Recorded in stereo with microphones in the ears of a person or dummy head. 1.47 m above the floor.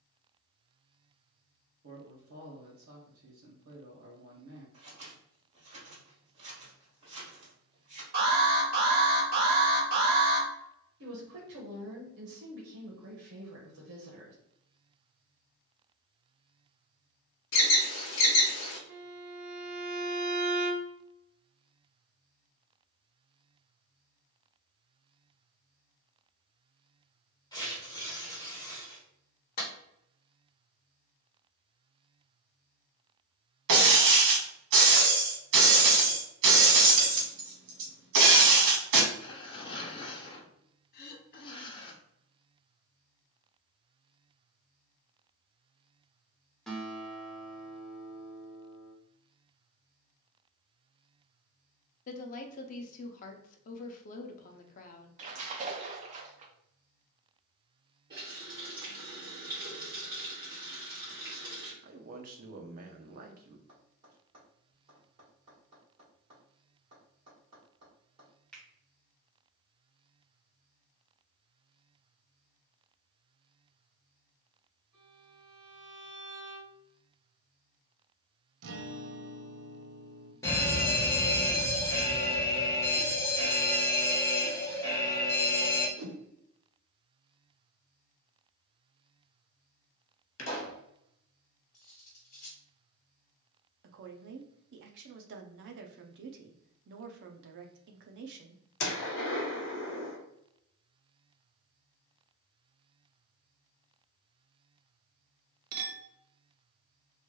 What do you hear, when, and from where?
1.8 s a man speaking: 80° right, 1.5 m
4.7 s scissors: 30° right (ahead or behind), 1.9 m
8.1 s an alarm: 50° right (ahead or behind), 1.6 m
11.0 s a woman speaking: 70° right (ahead or behind), 1.0 m
17.5 s an alarm: 65° left (ahead or behind), 0.9 m
18.9 s a violin: 55° right (ahead or behind), 0.7 m
27.5 s tearing paper: 20° left (ahead or behind), 1.1 m
29.6 s a clap: 50° left (ahead or behind), 1.1 m
33.7 s breaking glass: 65° right (ahead or behind), 1.2 m
39.1 s tearing paper: 25° left (ahead or behind), 0.6 m
40.9 s throat clearing: 45° left (ahead or behind), 0.5 m
46.7 s a guitar: centre (ahead or behind), 0.7 m
52.1 s a woman speaking: 40° left (ahead or behind), 0.6 m
55.2 s a splash: 40° right (ahead or behind), 0.6 m
58.1 s a running tap: 25° right (ahead or behind), 1.6 m
61.8 s a man speaking: 50° right (ahead or behind), 0.6 m
63.7 s tapping: 35° right (ahead or behind), 1.8 m
68.5 s a finger snap: 5° left (ahead or behind), 1.4 m
74.9 s a violin: 50° right (ahead or behind), 1.9 m
78.6 s a guitar: 65° right (ahead or behind), 0.7 m
80.4 s a fire alarm: 15° left (ahead or behind), 0.8 m
86.0 s a whoosh: 65° right (ahead or behind), 0.6 m
90.4 s a pop: 80° left, 1.2 m
91.7 s cutlery clinking: 45° left (ahead or behind), 1.1 m
93.8 s a woman speaking: 65° right (ahead or behind), 0.5 m
98.8 s a gunshot: 70° left (ahead or behind), 1.1 m
105.7 s a clink: 50° right (ahead or behind), 0.7 m